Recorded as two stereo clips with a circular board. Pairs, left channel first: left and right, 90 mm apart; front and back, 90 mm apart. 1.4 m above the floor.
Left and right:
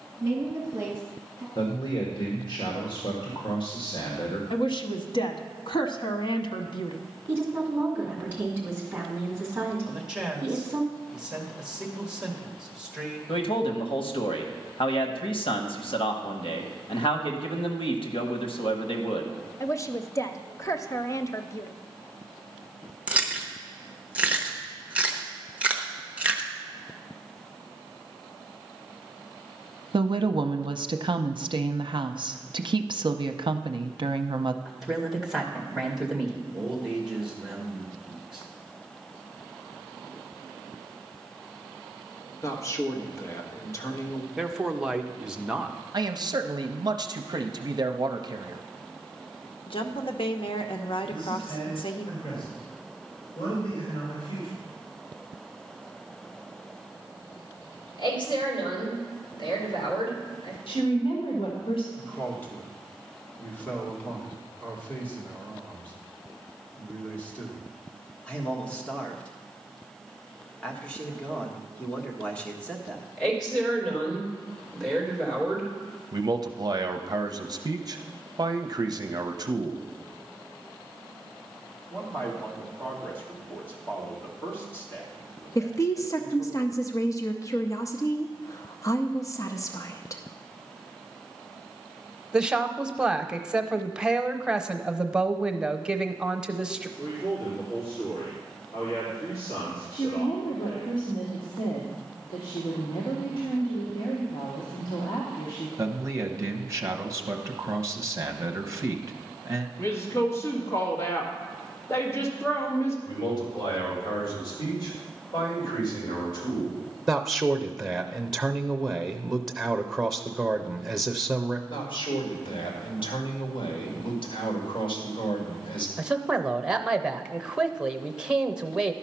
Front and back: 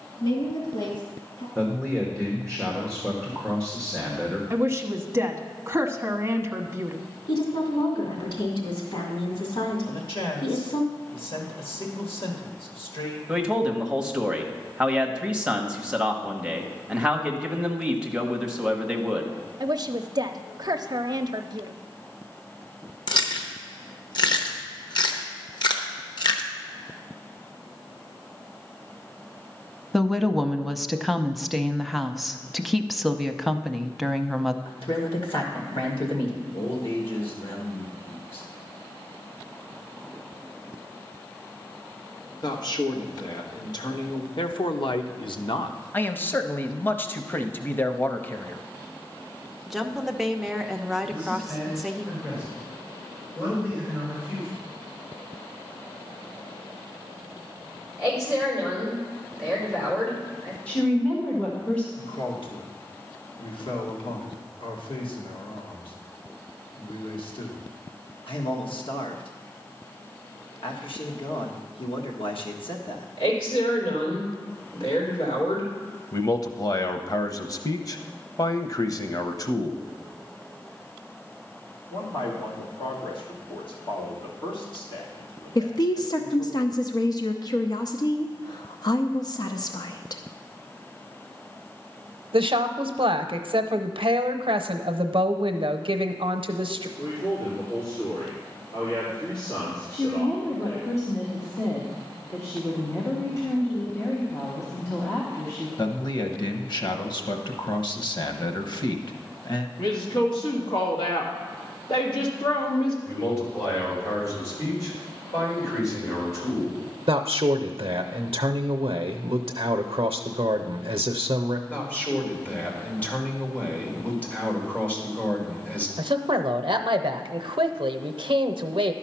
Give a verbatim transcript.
Naming the place... Suddenly a dim shadow swept across the sand at her. I wish she was dead. Curse her and her beauty. He does not longer appertain to his family and society. On a chance, he, is some... he sent a single sentence straight... So he told him the whole story, how he had three sons who set off one day, and how he had given them leave to go whithersoever they would. I wish she was dead. Curse her and her beauty. The widow woman was to come and stay in the house, to keep Sylvia company during her mother. A thrill of excitement ran through the meeting. Old ages round peaks. Stop short of that and turning away. Therefore light is not. I am certainly much too pretty to be their water carrier. Jump on the bay mare and ride across and say you were present. What will be the our future? Eggs there are none. They are devoured. She remembered what person called to her. We fell upon it, our face in our arms. We lay still. I am almost starved. After she had gone, we wondered why she had said that. Eggs there are none. They are devoured. We multiply our powers of speech by increasing our tool. One by one, the progress reports follow the first step. If these circumstances raise your curiosity, I will satisfy it. The shop was black, except for the paler crescent of the bow window giving onto the street. We told him the whole story, how he had three sons. She remembered what a person had said, that she would never return to the fairy palace until after she... Suddenly a dim shadow swept across the sand at her feet, and... Missus Kosu called out, "They've just thrown Miss..." We multiply our powers of speech by increasing our tool. Stopped short at that, and turning away, looked out across the garden as if some... Re- Stopped short at that, and turning away, looked out across the garden as... I took my load at my back, and quickly we came to wait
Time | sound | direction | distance
0.2 | a woman speaking | 25° right | 2 m
1.6 | a man speaking | 80° left | 1.3 m
4.5 | a woman speaking | 115° left | 1.0 m
7.3 | a woman speaking | 20° right | 2.5 m
9.8 | a man speaking | 10° right | 1.9 m
13.3 | a man speaking | 100° left | 1.1 m
19.6 | a woman speaking | 145° left | 0.6 m
23.1 | chewing | 20° right | 1.0 m
29.9 | a woman speaking | 90° right | 0.6 m
34.6 | a man speaking | straight ahead | 1.9 m
36.5 | a man speaking | 5° right | 1.6 m
42.4 | a man speaking | 35° left | 1.3 m
44.4 | a man speaking | 10° right | 0.8 m
45.9 | a man speaking | 65° right | 0.7 m
49.7 | a woman speaking | 90° left | 0.8 m
51.1 | a man speaking | 65° left | 4 m
58.0 | a woman speaking | 55° left | 5 m
60.7 | a woman speaking | 75° left | 1.5 m
62.0 | a man speaking | 15° left | 2 m
68.3 | a man speaking | 10° left | 1.5 m
73.2 | a woman speaking | 5° left | 3.5 m
76.1 | a man speaking | 45° right | 0.8 m
81.9 | a man speaking | 25° left | 3 m
85.5 | a woman speaking | 40° left | 0.6 m
92.3 | a woman speaking | 170° right | 0.7 m
97.0 | a man speaking | 35° left | 4.5 m
99.9 | a woman speaking | 60° left | 1.5 m
105.8 | a man speaking | 35° right | 1.0 m
109.8 | a woman speaking | 30° left | 1.9 m
113.0 | a man speaking | 50° left | 4.5 m
117.1 | a man speaking | 170° right | 0.6 m
121.7 | a man speaking | 70° left | 2 m
126.0 | a man speaking | 170° right | 0.6 m